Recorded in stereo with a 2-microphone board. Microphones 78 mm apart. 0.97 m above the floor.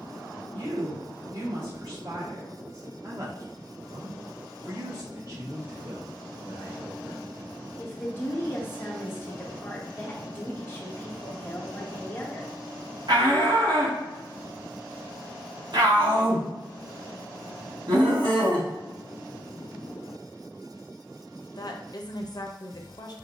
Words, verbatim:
You, you must perspire. I left you. For you to choose to go when I told them. If the duty of some is to depart, that duty should be fulfilled like any other. Ah! Ow! That isn't exactly the question.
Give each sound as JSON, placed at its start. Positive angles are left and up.
{"t": 0.5, "sound": "a woman speaking", "side_deg": -75, "distance_m": 1.8}
{"t": 3.0, "sound": "a man speaking", "side_deg": -40, "distance_m": 1.1}
{"t": 5.1, "sound": "a man speaking", "side_deg": -55, "distance_m": 1.0}
{"t": 7.8, "sound": "a woman speaking", "side_deg": 25, "distance_m": 1.3}
{"t": 13.1, "sound": "a shout", "side_deg": -65, "distance_m": 1.4}
{"t": 21.5, "sound": "a woman speaking", "side_deg": 55, "distance_m": 0.8}